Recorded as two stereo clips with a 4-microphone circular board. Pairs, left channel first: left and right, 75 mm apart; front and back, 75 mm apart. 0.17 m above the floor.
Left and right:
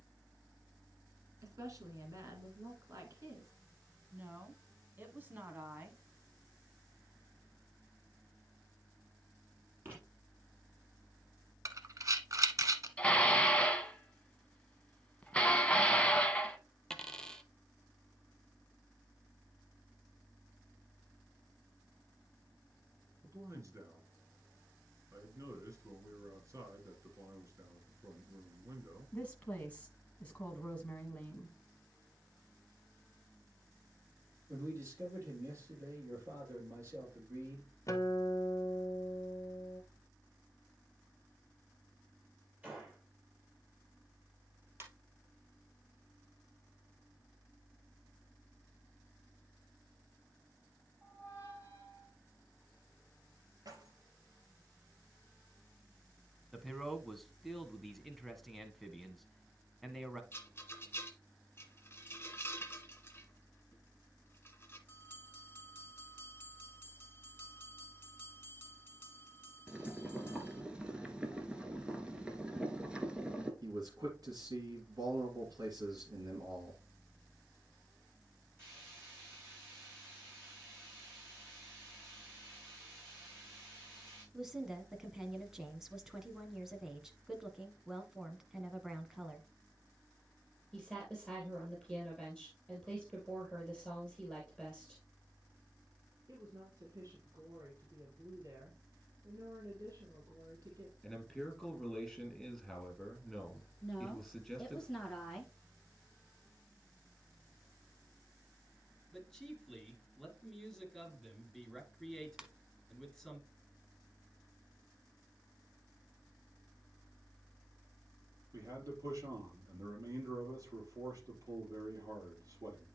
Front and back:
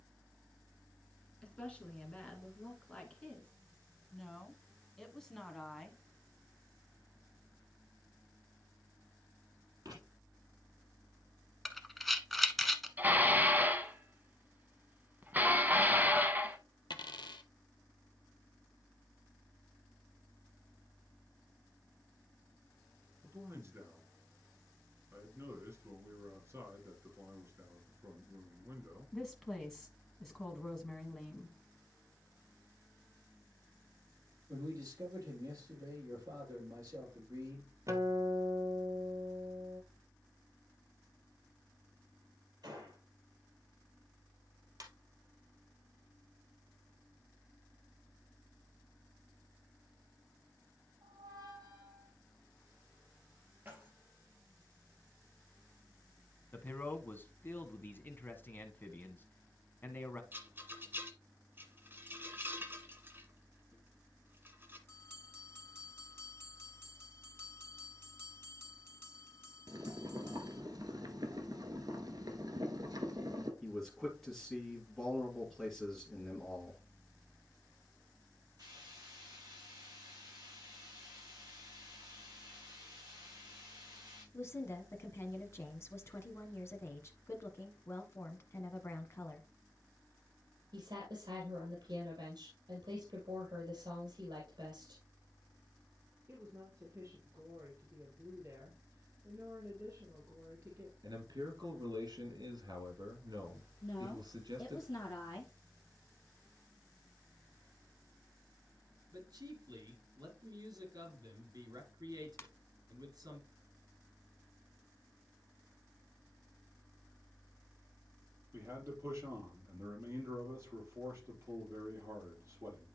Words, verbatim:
especially a man with luck like his. No, it was not I. The blind's down. I had noticed when we were outside that the blind was down at the front room window. This place is called Rosemary Lane. When we discovered him yesterday, your father and myself agreed. The pirogue was filled with these interesting amphibians, and they arrived. He was quick to see vulnerable places in them all. Lucinda, the companion of James, was twenty-one years of age, good-looking, well-formed, and of a brown color. He sat beside her on the piano bench and placed before her the songs he liked best. It was not sufficient glory to be a blue there, nor an additional glory to get... An empirical relation is, however, known. No, it was suggested... It was not I. But chiefly, let the music of them be recreated, and with some... We had to push on, and the remainder of us were forced to pull very hard, sweating.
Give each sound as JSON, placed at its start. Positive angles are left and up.
{"t": 1.4, "sound": "a woman speaking", "azimuth_deg": -70, "distance_m": 2.5}
{"t": 4.1, "sound": "a woman speaking", "azimuth_deg": -75, "distance_m": 1.2}
{"t": 9.8, "sound": "writing", "azimuth_deg": -150, "distance_m": 4.5}
{"t": 11.7, "sound": "breathing", "azimuth_deg": -90, "distance_m": 0.8}
{"t": 13.0, "sound": "dishes clattering", "azimuth_deg": 145, "distance_m": 0.9}
{"t": 16.9, "sound": "a dropped coin", "azimuth_deg": 10, "distance_m": 0.7}
{"t": 23.2, "sound": "a man speaking", "azimuth_deg": -130, "distance_m": 2.5}
{"t": 29.1, "sound": "a woman speaking", "azimuth_deg": 75, "distance_m": 1.1}
{"t": 34.5, "sound": "a man speaking", "azimuth_deg": -140, "distance_m": 5.5}
{"t": 37.9, "sound": "a guitar", "azimuth_deg": 135, "distance_m": 1.2}
{"t": 42.6, "sound": "a gunshot", "azimuth_deg": -155, "distance_m": 5.5}
{"t": 44.8, "sound": "a ringtone", "azimuth_deg": -145, "distance_m": 2.0}
{"t": 51.0, "sound": "a squeak", "azimuth_deg": -155, "distance_m": 3.0}
{"t": 53.6, "sound": "keys jangling", "azimuth_deg": -120, "distance_m": 2.5}
{"t": 56.5, "sound": "a man speaking", "azimuth_deg": 5, "distance_m": 1.0}
{"t": 60.3, "sound": "a rattle", "azimuth_deg": 135, "distance_m": 1.8}
{"t": 64.9, "sound": "a bell", "azimuth_deg": 45, "distance_m": 1.8}
{"t": 69.7, "sound": "boiling", "azimuth_deg": -165, "distance_m": 1.3}
{"t": 73.6, "sound": "a man speaking", "azimuth_deg": -90, "distance_m": 2.5}
{"t": 78.6, "sound": "frying", "azimuth_deg": -145, "distance_m": 6.0}
{"t": 84.3, "sound": "a woman speaking", "azimuth_deg": -10, "distance_m": 1.2}
{"t": 90.7, "sound": "a woman speaking", "azimuth_deg": -170, "distance_m": 3.5}
{"t": 96.3, "sound": "a woman speaking", "azimuth_deg": -130, "distance_m": 3.0}
{"t": 101.0, "sound": "a man speaking", "azimuth_deg": 180, "distance_m": 3.0}
{"t": 103.8, "sound": "a woman speaking", "azimuth_deg": 10, "distance_m": 1.7}
{"t": 109.1, "sound": "a man speaking", "azimuth_deg": 180, "distance_m": 3.0}
{"t": 112.4, "sound": "a ringtone", "azimuth_deg": -20, "distance_m": 0.8}
{"t": 118.5, "sound": "a man speaking", "azimuth_deg": -130, "distance_m": 4.0}